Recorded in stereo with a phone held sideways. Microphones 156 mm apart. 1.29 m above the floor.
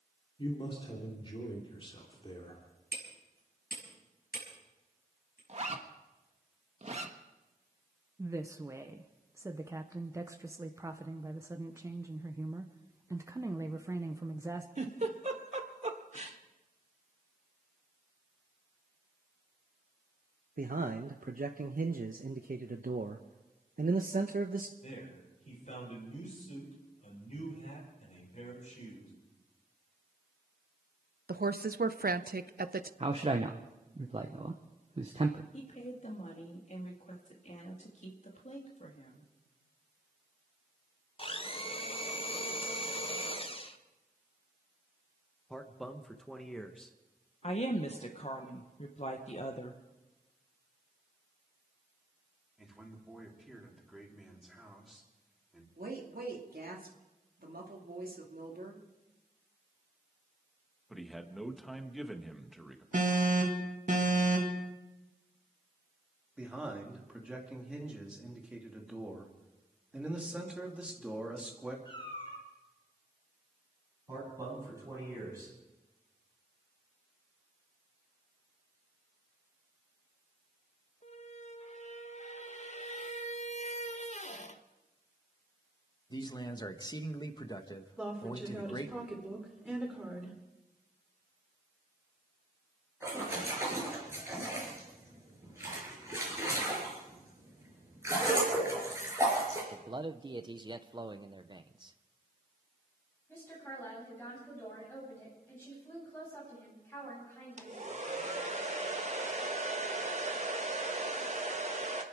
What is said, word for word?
You must have enjoyed yourself there. This way, said the captain, dexterously profiting by the sudden change in her humor, and cunningly refraining from exasperating. Behind, projecting hinges indicated a door, and in the center of this... There, he found a new suit, a new hat, and a pair of shoes. The horses were frantic at the... T How should I know? Replied Noah, whose temper... He paid the money and requested Anna to keep the plate for him. Park bum for twenty years. I am Mister Carman, replied the other. And when the boy appeared at the great man's house... And wait, wait, gasped the muffled voice of Milburn. But he had no time given him to recover. Behind, projecting hinges indicated a door, and in the center of this door a square... Park bum for twenty years. These lands are exceedingly productive. Lawford took out his pocketbook and a card. The blood of deities yet flowing in their veins. Mister Carlyle had gone to the door and opened it, and she flew close up to him, cowering behind him.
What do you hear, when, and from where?
0.4 s a man speaking: 35° left (ahead or behind), 3 m
2.9 s hammering: 75° left (ahead or behind), 6 m
5.5 s a zipper: 45° right (ahead or behind), 1.4 m
8.2 s a woman speaking: 20° right (ahead or behind), 0.8 m
14.8 s a giggle: 45° right (ahead or behind), 1.2 m
20.6 s a man speaking: 65° right (ahead or behind), 0.7 m
24.8 s a man speaking: 50° left (ahead or behind), 6 m
31.3 s a woman speaking: 80° right, 0.6 m
33.0 s a man speaking: 40° right (ahead or behind), 0.8 m
35.5 s a woman speaking: 50° left (ahead or behind), 2.5 m
41.2 s a blender: 40° left (ahead or behind), 0.9 m
45.5 s a man speaking: 5° left (ahead or behind), 0.9 m
47.4 s a woman speaking: 45° left (ahead or behind), 1.1 m
52.6 s a man speaking: 5° right (ahead or behind), 3.5 m
55.8 s a woman speaking: 75° right (ahead or behind), 2.5 m
60.9 s a man speaking: centre (ahead or behind), 1.6 m
62.9 s an alarm: 55° right (ahead or behind), 2.5 m
66.4 s a man speaking: 5° right (ahead or behind), 2.5 m
71.8 s a cat meowing: 30° left (ahead or behind), 4.5 m
74.1 s a man speaking: 20° right (ahead or behind), 9 m
81.0 s a squeak: 45° left (ahead or behind), 1.0 m
86.1 s a man speaking: 25° left (ahead or behind), 1.2 m
88.0 s a woman speaking: 5° right (ahead or behind), 3.5 m
93.0 s a splash: 20° right (ahead or behind), 4.5 m
99.7 s a man speaking: 30° right (ahead or behind), 0.8 m
103.3 s a woman speaking: 15° left (ahead or behind), 8.5 m
107.6 s a hair dryer: 50° right (ahead or behind), 1.3 m